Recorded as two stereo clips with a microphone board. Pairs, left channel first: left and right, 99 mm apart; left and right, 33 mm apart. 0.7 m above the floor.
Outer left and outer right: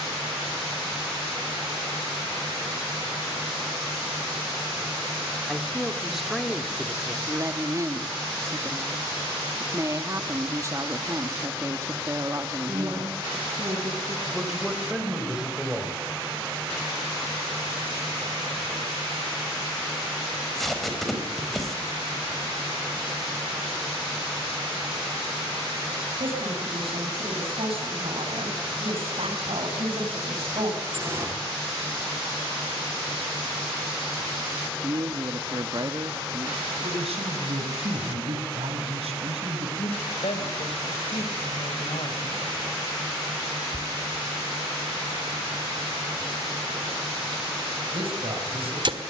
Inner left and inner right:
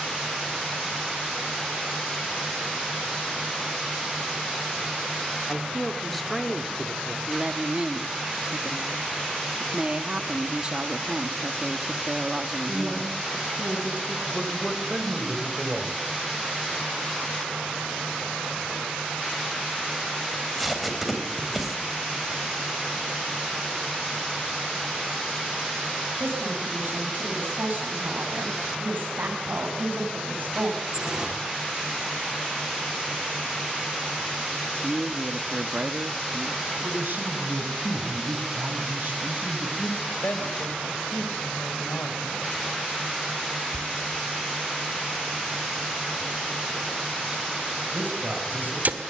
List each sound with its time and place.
5.5 s a man speaking: centre (ahead or behind), 2 m
7.3 s a woman speaking: 30° right (ahead or behind), 1.2 m
12.7 s a woman speaking: 35° right (ahead or behind), 6.5 m
14.3 s a man speaking: 5° right (ahead or behind), 4 m
20.3 s tape being pulled: centre (ahead or behind), 4 m
26.2 s a woman speaking: 70° right (ahead or behind), 6.5 m
30.8 s dripping: 25° right (ahead or behind), 9.5 m
34.8 s a man speaking: 45° right (ahead or behind), 1.0 m
36.8 s a man speaking: 75° right (ahead or behind), 5.5 m
39.8 s a woman speaking: 80° left, 3.5 m
43.7 s a door slam: 55° right (ahead or behind), 1.6 m
47.9 s a man speaking: 70° right (ahead or behind), 5.5 m